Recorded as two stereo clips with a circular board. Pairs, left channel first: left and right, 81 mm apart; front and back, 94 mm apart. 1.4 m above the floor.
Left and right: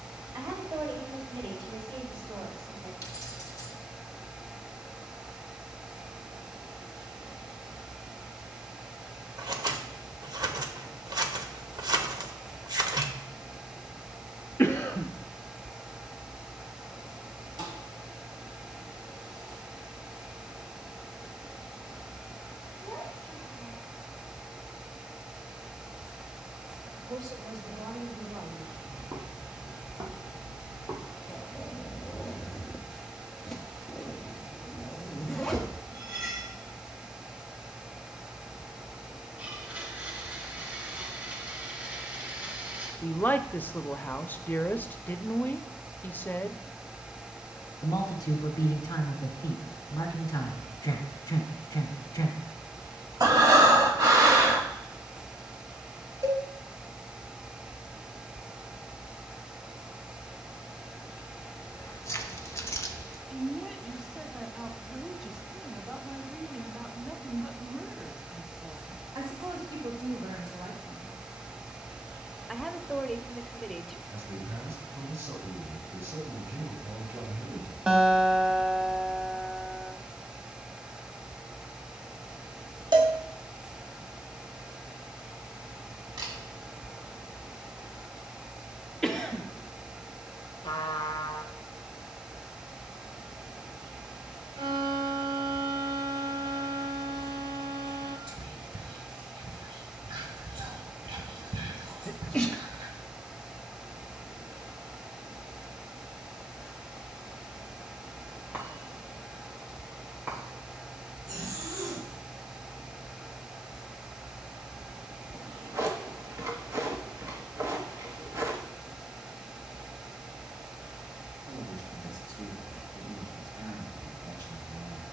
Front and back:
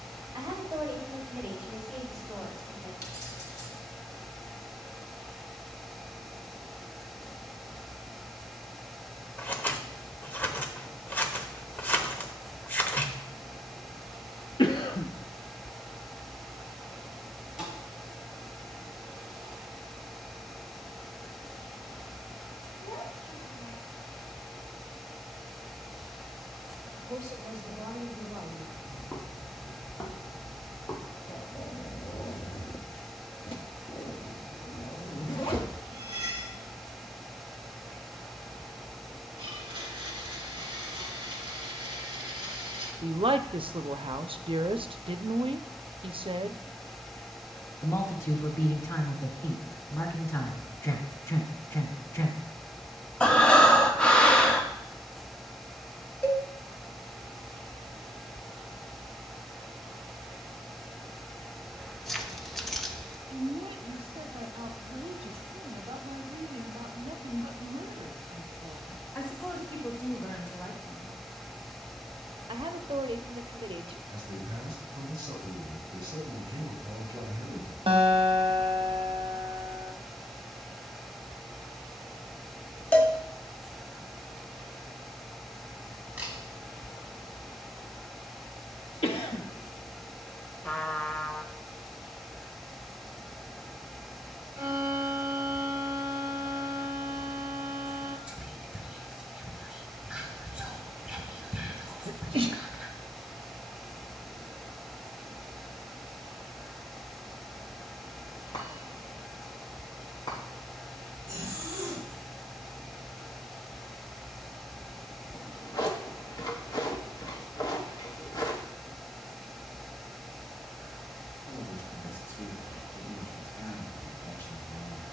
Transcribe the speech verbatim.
aham, então ali no direito, não foi isso antes, então. Puxa, mas o nome do nome. We like this little house, dearest, didn't we? He said. The multitude were beating time with their feet, marking time. Tramp, tramp, tramp, tramp. I have authority from the committee to... As they passed from the supper room, they suddenly came upon John Henry.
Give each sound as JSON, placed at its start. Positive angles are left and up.
{"t": 0.3, "sound": "a woman speaking", "azimuth_deg": -130, "distance_m": 4.0}
{"t": 3.0, "sound": "keys jangling", "azimuth_deg": 50, "distance_m": 2.0}
{"t": 9.4, "sound": "scissors", "azimuth_deg": -70, "distance_m": 0.8}
{"t": 14.6, "sound": "a cough", "azimuth_deg": 30, "distance_m": 0.7}
{"t": 17.6, "sound": "a thud", "azimuth_deg": -100, "distance_m": 3.5}
{"t": 22.8, "sound": "a child speaking", "azimuth_deg": 15, "distance_m": 2.0}
{"t": 26.9, "sound": "a woman speaking", "azimuth_deg": -130, "distance_m": 2.5}
{"t": 28.8, "sound": "footsteps", "azimuth_deg": -85, "distance_m": 3.0}
{"t": 31.3, "sound": "a zipper", "azimuth_deg": 5, "distance_m": 1.4}
{"t": 35.9, "sound": "cutlery clinking", "azimuth_deg": -140, "distance_m": 2.0}
{"t": 39.4, "sound": "a blender", "azimuth_deg": -155, "distance_m": 1.9}
{"t": 43.0, "sound": "a woman speaking", "azimuth_deg": 155, "distance_m": 0.5}
{"t": 47.8, "sound": "a man speaking", "azimuth_deg": 55, "distance_m": 1.9}
{"t": 53.2, "sound": "breathing", "azimuth_deg": -75, "distance_m": 1.2}
{"t": 56.2, "sound": "a cowbell", "azimuth_deg": -65, "distance_m": 1.1}
{"t": 61.6, "sound": "keys jangling", "azimuth_deg": 85, "distance_m": 0.7}
{"t": 63.3, "sound": "a woman speaking", "azimuth_deg": -170, "distance_m": 1.0}
{"t": 69.2, "sound": "a woman speaking", "azimuth_deg": -70, "distance_m": 1.9}
{"t": 72.5, "sound": "a woman speaking", "azimuth_deg": 180, "distance_m": 0.7}
{"t": 74.1, "sound": "a man speaking", "azimuth_deg": -145, "distance_m": 2.5}
{"t": 77.9, "sound": "a guitar", "azimuth_deg": -165, "distance_m": 1.1}
{"t": 82.9, "sound": "a cowbell", "azimuth_deg": -75, "distance_m": 0.9}
{"t": 86.2, "sound": "a camera shutter", "azimuth_deg": -110, "distance_m": 2.5}
{"t": 89.0, "sound": "a cough", "azimuth_deg": 5, "distance_m": 1.3}
{"t": 90.6, "sound": "a trumpet", "azimuth_deg": 75, "distance_m": 0.8}
{"t": 94.6, "sound": "a violin", "azimuth_deg": -120, "distance_m": 0.8}
{"t": 98.3, "sound": "whispering", "azimuth_deg": -100, "distance_m": 1.0}
{"t": 102.0, "sound": "a sneeze", "azimuth_deg": 170, "distance_m": 0.6}
{"t": 108.5, "sound": "a chime", "azimuth_deg": -25, "distance_m": 3.5}
{"t": 111.3, "sound": "a zipper", "azimuth_deg": -125, "distance_m": 3.0}
{"t": 115.3, "sound": "a drawer", "azimuth_deg": -40, "distance_m": 1.2}
{"t": 121.5, "sound": "a man speaking", "azimuth_deg": -65, "distance_m": 3.5}